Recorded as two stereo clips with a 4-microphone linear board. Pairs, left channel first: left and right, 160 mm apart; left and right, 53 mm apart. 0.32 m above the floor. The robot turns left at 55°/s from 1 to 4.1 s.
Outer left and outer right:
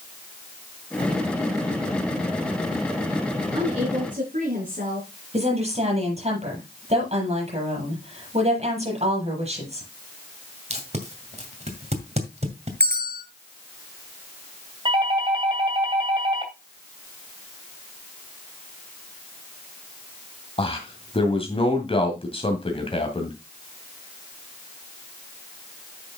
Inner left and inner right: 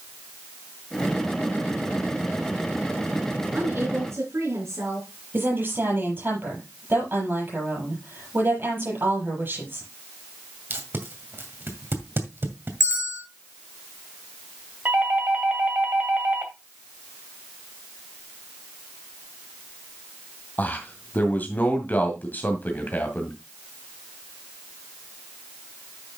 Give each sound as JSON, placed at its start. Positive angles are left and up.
{"t": 3.5, "sound": "a woman speaking", "azimuth_deg": -30, "distance_m": 4.5}
{"t": 5.3, "sound": "a woman speaking", "side_deg": -45, "distance_m": 7.0}
{"t": 10.7, "sound": "tape being pulled", "side_deg": -45, "distance_m": 2.0}
{"t": 12.8, "sound": "a bell", "side_deg": -75, "distance_m": 6.0}
{"t": 14.8, "sound": "a doorbell", "side_deg": -30, "distance_m": 2.0}
{"t": 20.6, "sound": "a man speaking", "side_deg": 35, "distance_m": 2.0}